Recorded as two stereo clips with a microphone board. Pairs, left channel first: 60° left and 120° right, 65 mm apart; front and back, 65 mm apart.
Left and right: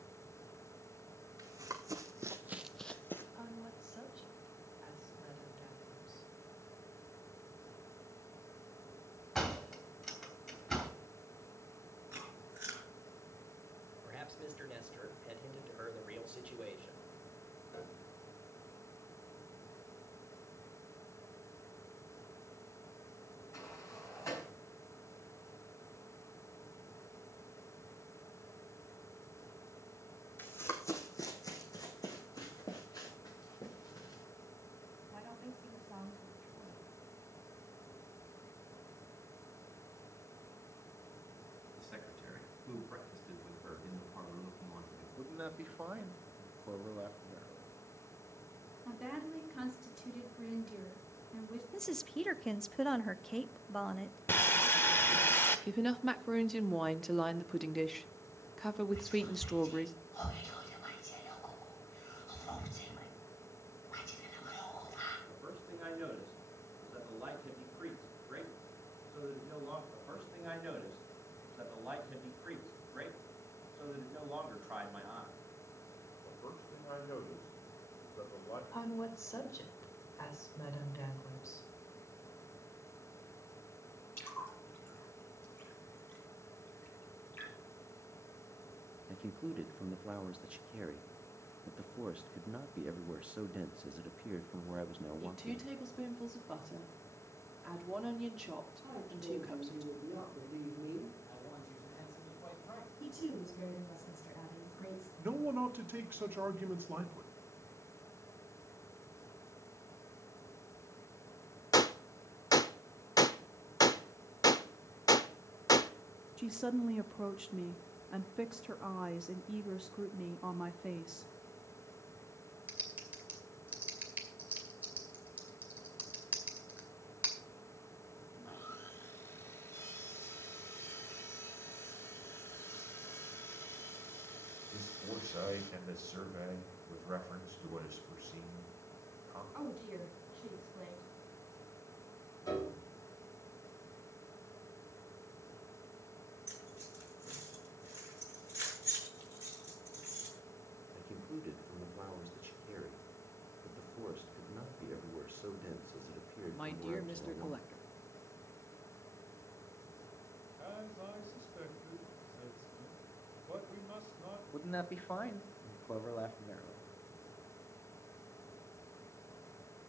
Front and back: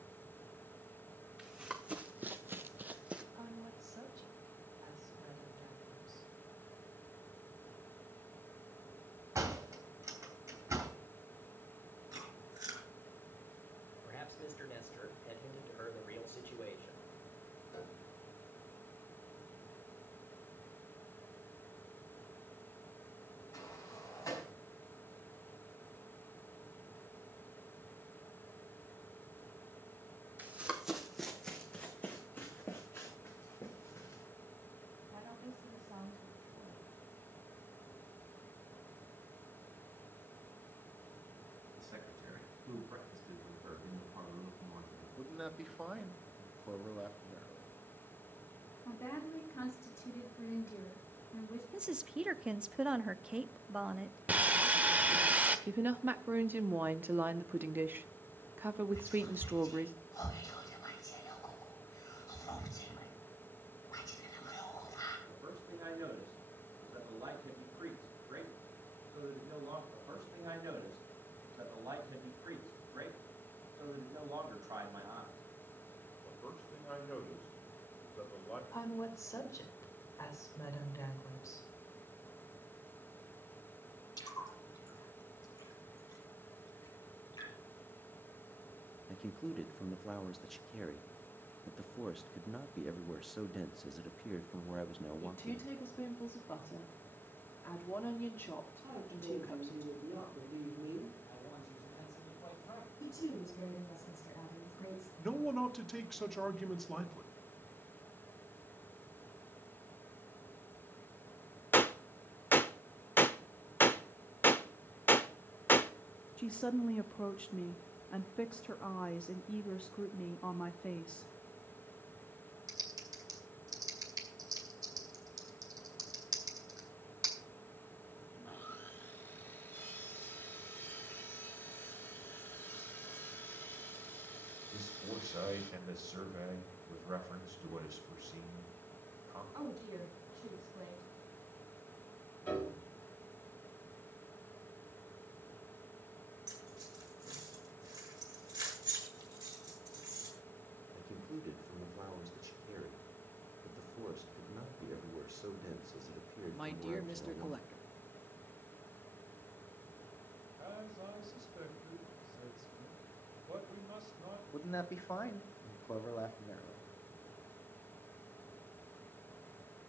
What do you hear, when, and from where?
1.4 s running footsteps: 110° right, 2 m; by 3.2 s 105° left, 1.2 m
3.3 s a woman speaking: 165° left, 3 m
9.3 s a door slam: 145° left, 3 m
12.1 s chewing: 170° right, 7.5 m
14.0 s a man speaking: 50° right, 2 m
17.7 s a piano: 20° left, 1.8 m
23.5 s a sliding door: 25° left, 4.5 m
30.4 s running footsteps: 120° left, 1.9 m; by 34.2 s 40° left, 5.5 m
35.1 s a woman speaking: 160° left, 4.5 m
41.8 s a man speaking: 165° left, 3.5 m
45.2 s a man speaking: 110° right, 1.0 m
48.9 s a woman speaking: 35° right, 2 m
51.7 s a woman speaking: 130° left, 0.5 m
54.3 s sawing: 115° left, 1.0 m
55.7 s a woman speaking: 145° left, 0.6 m
58.9 s whispering: 20° left, 6.5 m
65.3 s a man speaking: 175° left, 5.5 m
69.9 s a man speaking: 175° left, 4.5 m
76.2 s a man speaking: 65° left, 2 m
78.7 s a woman speaking: 30° left, 3 m
84.2 s a splash: 5° left, 5.5 m
89.1 s a man speaking: 85° right, 0.6 m
95.2 s a woman speaking: 35° right, 1.3 m
98.8 s a woman speaking: 150° right, 7.5 m
101.3 s a man speaking: 15° left, 3 m
103.0 s a woman speaking: 30° left, 4 m
105.2 s a man speaking: 85° right, 1.6 m
111.7 s a gunshot: 55° left, 0.5 m
116.4 s a woman speaking: 50° right, 0.5 m
122.7 s typing on a keyboard: straight behind, 2 m
128.3 s sawing: 40° left, 1.0 m
134.7 s a man speaking: 155° right, 3 m
139.5 s a woman speaking: 175° left, 7 m
142.5 s a piano: 55° left, 3.5 m
146.5 s keys jangling: 170° right, 7.5 m
150.9 s a man speaking: 165° right, 2 m
156.5 s a man speaking: 75° left, 0.8 m
160.6 s a man speaking: straight behind, 2.5 m
164.5 s a man speaking: 15° left, 0.9 m